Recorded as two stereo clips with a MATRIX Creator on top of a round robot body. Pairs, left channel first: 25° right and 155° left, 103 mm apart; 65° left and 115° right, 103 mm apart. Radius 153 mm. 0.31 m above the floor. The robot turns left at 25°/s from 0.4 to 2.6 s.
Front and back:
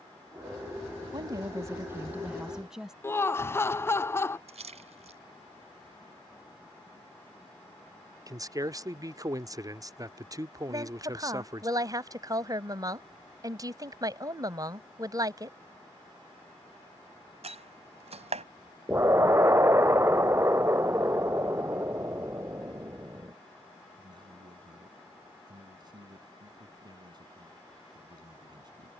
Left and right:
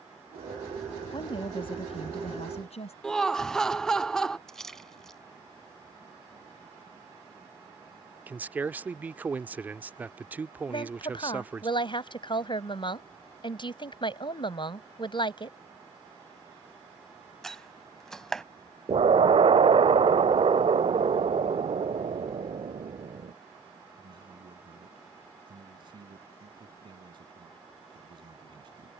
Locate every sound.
1.1 s a woman speaking: 110° left; by 2.9 s 75° left
3.0 s laughter: 10° right
4.5 s a splash: 155° left
8.3 s a man speaking: 175° right
10.7 s a woman speaking: 105° left
17.4 s a door slam: 150° left
18.9 s an explosion: 140° right
24.0 s a man speaking: 155° right